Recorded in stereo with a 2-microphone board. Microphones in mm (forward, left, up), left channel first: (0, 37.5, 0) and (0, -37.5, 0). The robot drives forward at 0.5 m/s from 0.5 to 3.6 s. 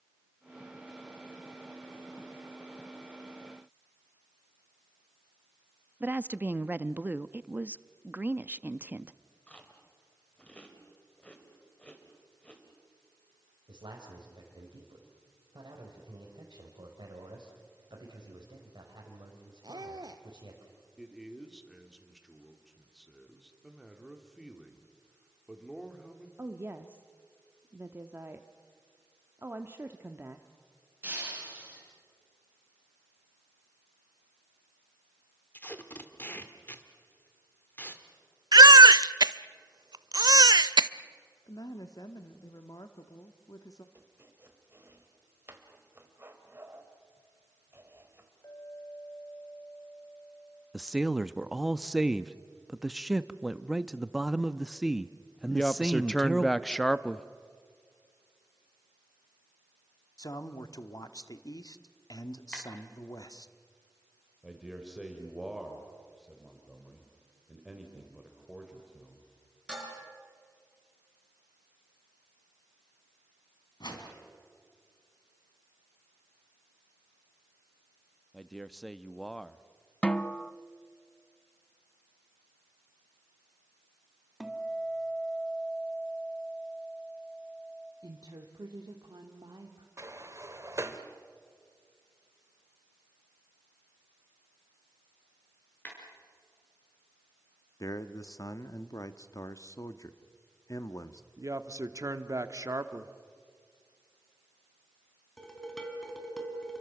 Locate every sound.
6.0 s a woman speaking: 25° right (ahead or behind), 0.5 m
9.5 s chewing: 15° left (ahead or behind), 3 m
13.7 s a man speaking: 75° right (ahead or behind), 3.5 m
19.6 s a squeak: 65° right (ahead or behind), 1.4 m
21.0 s a man speaking: 5° right (ahead or behind), 2 m
26.4 s a woman speaking: 30° right (ahead or behind), 0.9 m
31.0 s breaking glass: 25° right (ahead or behind), 9 m
35.5 s tape being pulled: 25° left (ahead or behind), 1.7 m
38.5 s a baby crying: 65° right (ahead or behind), 0.6 m
41.5 s a woman speaking: 55° left (ahead or behind), 1.1 m
44.0 s chopping: 35° right (ahead or behind), 2 m
48.4 s a clink: 50° left (ahead or behind), 3 m
50.7 s a man speaking: 10° right (ahead or behind), 0.5 m
55.5 s a woman speaking: 10° left (ahead or behind), 0.5 m
60.2 s a man speaking: 55° left (ahead or behind), 1.2 m
62.5 s a clap: 10° left (ahead or behind), 5 m
64.4 s a man speaking: 5° right (ahead or behind), 2.5 m
69.7 s dishes clattering: 10° left (ahead or behind), 7.5 m
73.8 s a whoosh: 70° left (ahead or behind), 3.5 m
78.3 s a man speaking: 5° left (ahead or behind), 0.7 m
80.0 s a snare drum: 15° left (ahead or behind), 0.6 m
84.4 s a guitar: centre (ahead or behind), 1.7 m
88.0 s a woman speaking: 65° right (ahead or behind), 1.7 m
90.0 s a sliding door: 40° right (ahead or behind), 1.6 m
95.8 s a clap: 20° left (ahead or behind), 7 m
97.8 s a man speaking: 50° left (ahead or behind), 0.9 m
101.4 s a woman speaking: 50° right (ahead or behind), 1.1 m
105.4 s dishes clattering: 5° left (ahead or behind), 3.5 m